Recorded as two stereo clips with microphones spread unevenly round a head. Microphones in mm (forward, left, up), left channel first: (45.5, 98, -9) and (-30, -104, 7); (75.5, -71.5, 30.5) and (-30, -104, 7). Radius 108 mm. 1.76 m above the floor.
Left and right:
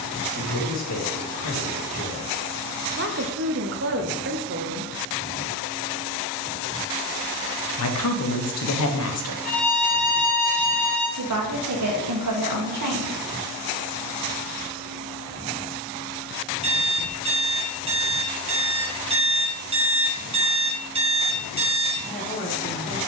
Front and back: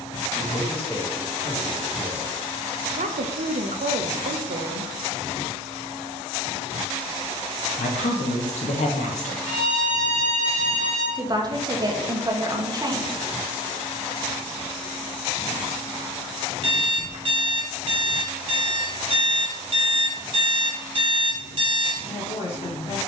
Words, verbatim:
Lots of food and clothes and food. Now copy this to the headmaster. You got her ticket and put her on the train.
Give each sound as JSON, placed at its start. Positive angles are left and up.
{"t": 0.3, "sound": "a man speaking", "azimuth_deg": 80, "distance_m": 2.0}
{"t": 3.0, "sound": "a woman speaking", "azimuth_deg": -150, "distance_m": 0.8}
{"t": 7.8, "sound": "a woman speaking", "azimuth_deg": 50, "distance_m": 1.1}
{"t": 9.4, "sound": "a violin", "azimuth_deg": 85, "distance_m": 1.8}
{"t": 11.2, "sound": "a woman speaking", "azimuth_deg": -105, "distance_m": 1.5}
{"t": 16.6, "sound": "an alarm clock", "azimuth_deg": -150, "distance_m": 1.4}
{"t": 22.0, "sound": "a woman speaking", "azimuth_deg": 0, "distance_m": 2.0}